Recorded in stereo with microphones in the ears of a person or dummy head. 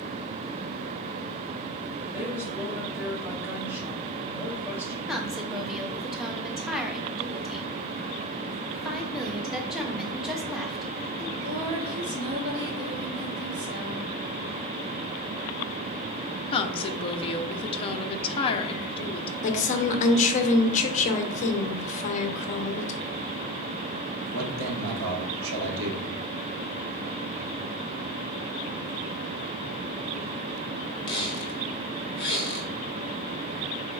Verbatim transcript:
They was blown up there by gunshot. No question. Come, said Rovio with a tone of entire incredulity. Five million to that gentleman who just left. And Lord, he's nobody that would make so. Come, said Rovio with a tone of entire incredulity. Like some unshriven churchyard thing, the friar crawled. What then, my God, shall I do?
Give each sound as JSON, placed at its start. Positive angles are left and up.
{"t": 2.1, "sound": "a woman speaking", "side_deg": -10, "distance_m": 1.7}
{"t": 5.1, "sound": "a woman speaking", "side_deg": 0, "distance_m": 0.8}
{"t": 11.4, "sound": "a woman speaking", "side_deg": -30, "distance_m": 1.2}
{"t": 16.5, "sound": "a woman speaking", "side_deg": 30, "distance_m": 0.5}
{"t": 19.4, "sound": "a woman speaking", "side_deg": 40, "distance_m": 0.7}
{"t": 24.3, "sound": "a man speaking", "side_deg": -70, "distance_m": 1.1}
{"t": 31.1, "sound": "a squeak", "side_deg": 25, "distance_m": 0.6}